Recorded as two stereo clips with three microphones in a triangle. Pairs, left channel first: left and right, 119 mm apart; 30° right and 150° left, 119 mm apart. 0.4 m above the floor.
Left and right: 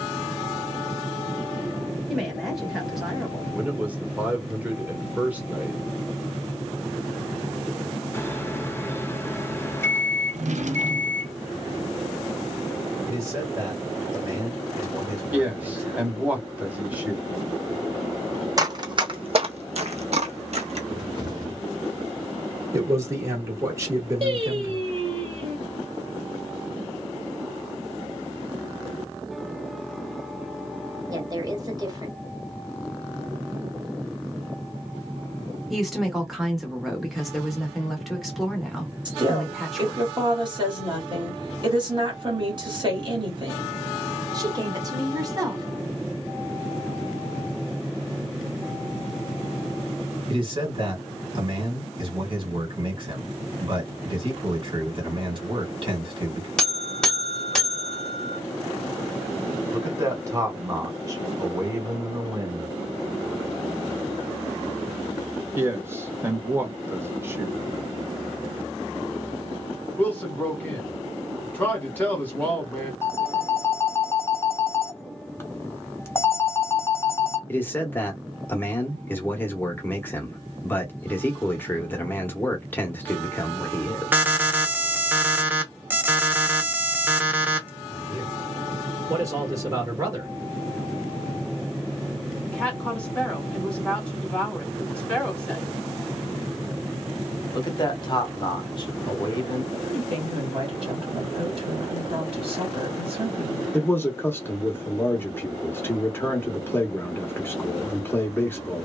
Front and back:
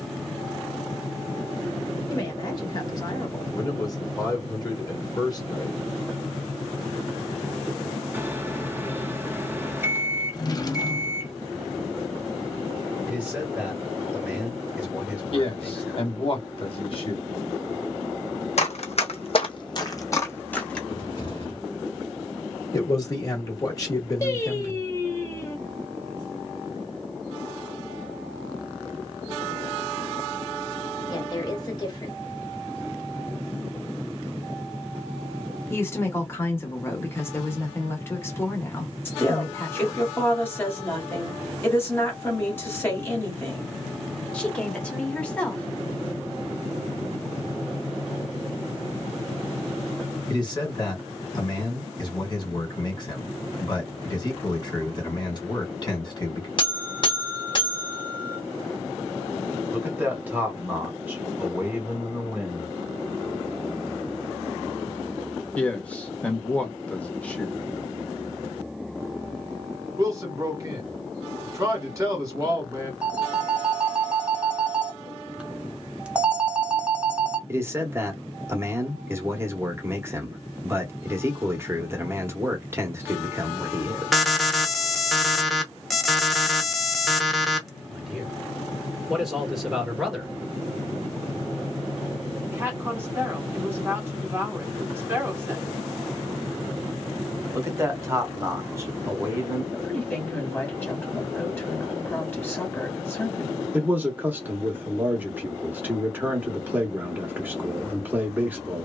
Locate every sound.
2.1 s a woman speaking: 5° right, 1.5 m
3.5 s a man speaking: 25° right, 1.3 m
8.1 s a microwave: 120° left, 0.6 m
10.3 s a drawer: 90° right, 0.5 m
13.1 s a man speaking: 140° right, 1.4 m
15.3 s a man speaking: 20° right, 1.2 m
18.6 s running footsteps: 35° right, 0.9 m; by 20.8 s 110° right, 1.0 m
20.9 s a cupboard door: 55° right, 1.7 m
22.7 s a man speaking: 50° right, 1.3 m
24.2 s singing: 85° right, 1.0 m
31.1 s a woman speaking: 60° right, 1.5 m
35.7 s a woman speaking: straight ahead, 1.0 m
39.0 s a woman speaking: 90° right, 1.7 m
44.3 s a woman speaking: 105° right, 1.2 m
50.3 s a man speaking: 70° right, 1.9 m
56.6 s a buzzer: 5° left, 0.9 m
59.7 s a man speaking: 145° right, 1.6 m
65.5 s a man speaking: 85° right, 0.8 m
70.0 s a man speaking: 145° left, 1.5 m
73.0 s a phone ringing: 90° left, 0.8 m
77.5 s a man speaking: 135° left, 0.9 m
84.1 s an alarm: 125° right, 0.7 m
87.8 s a man speaking: 130° right, 1.4 m
92.5 s a woman speaking: 150° left, 1.3 m
97.5 s a man speaking: 100° left, 1.0 m
99.7 s a woman speaking: 95° right, 1.6 m
103.7 s a man speaking: 115° left, 0.8 m